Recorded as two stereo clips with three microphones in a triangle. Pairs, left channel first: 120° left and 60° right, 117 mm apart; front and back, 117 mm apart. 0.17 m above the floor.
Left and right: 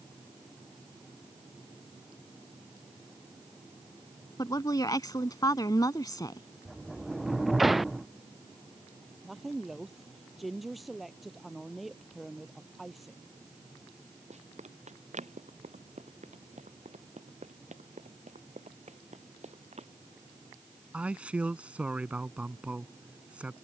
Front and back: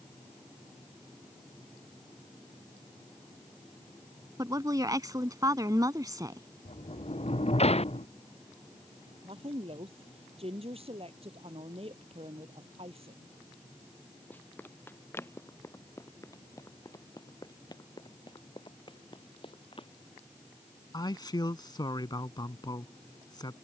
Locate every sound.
4.4 s a woman speaking: 150° left
6.7 s a sliding door: 30° left
9.2 s a woman speaking: 150° right
14.3 s running footsteps: 75° right; by 19.9 s 40° right
20.9 s a man speaking: 10° left